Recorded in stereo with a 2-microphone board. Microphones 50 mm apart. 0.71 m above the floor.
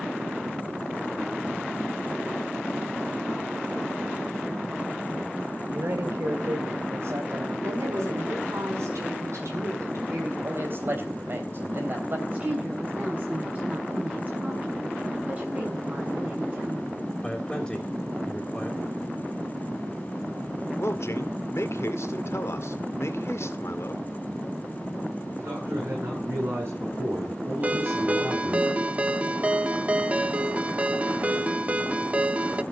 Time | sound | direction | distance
5.7 | a man speaking | 50° right (ahead or behind) | 2 m
7.6 | a woman speaking | 70° right (ahead or behind) | 6 m
10.4 | a man speaking | 50° right (ahead or behind) | 3 m
12.3 | a woman speaking | 30° right (ahead or behind) | 7 m
17.2 | a man speaking | 15° left (ahead or behind) | 3 m
20.8 | a man speaking | 70° left (ahead or behind) | 1.8 m
25.4 | a man speaking | 60° right (ahead or behind) | 8 m
27.6 | a ringtone | 30° right (ahead or behind) | 0.6 m